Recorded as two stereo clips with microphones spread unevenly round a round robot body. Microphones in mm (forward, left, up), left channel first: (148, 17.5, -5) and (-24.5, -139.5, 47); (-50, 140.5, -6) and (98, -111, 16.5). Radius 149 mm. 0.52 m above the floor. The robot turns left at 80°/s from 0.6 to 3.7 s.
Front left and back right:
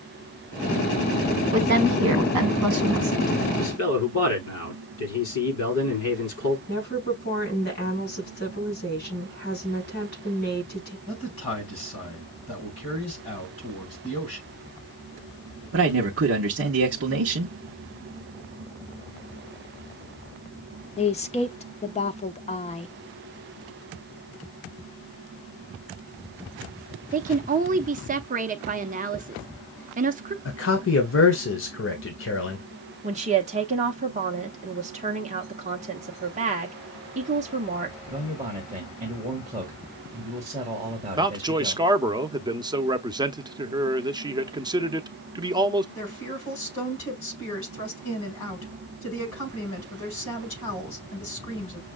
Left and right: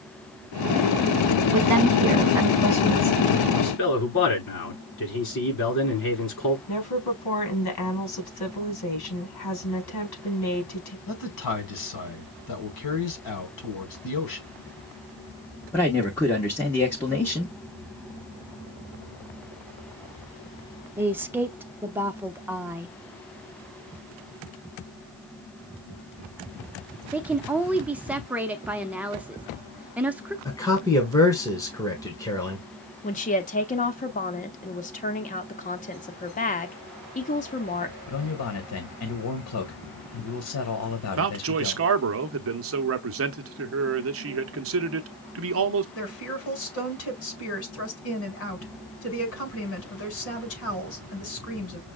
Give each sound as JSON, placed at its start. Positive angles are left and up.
{"t": 1.5, "sound": "a woman speaking", "azimuth_deg": -75, "distance_m": 2.0}
{"t": 3.6, "sound": "a man speaking", "azimuth_deg": 85, "distance_m": 5.0}
{"t": 6.7, "sound": "a woman speaking", "azimuth_deg": 95, "distance_m": 3.5}
{"t": 11.1, "sound": "a man speaking", "azimuth_deg": 105, "distance_m": 2.5}
{"t": 15.7, "sound": "a man speaking", "azimuth_deg": -165, "distance_m": 0.8}
{"t": 21.0, "sound": "a woman speaking", "azimuth_deg": 25, "distance_m": 0.7}
{"t": 27.1, "sound": "a woman speaking", "azimuth_deg": -150, "distance_m": 0.6}
{"t": 30.4, "sound": "a man speaking", "azimuth_deg": 45, "distance_m": 1.5}
{"t": 33.0, "sound": "a woman speaking", "azimuth_deg": 160, "distance_m": 1.0}
{"t": 38.1, "sound": "a man speaking", "azimuth_deg": 140, "distance_m": 1.3}
{"t": 41.1, "sound": "a man speaking", "azimuth_deg": -55, "distance_m": 0.8}
{"t": 46.0, "sound": "a woman speaking", "azimuth_deg": 80, "distance_m": 5.0}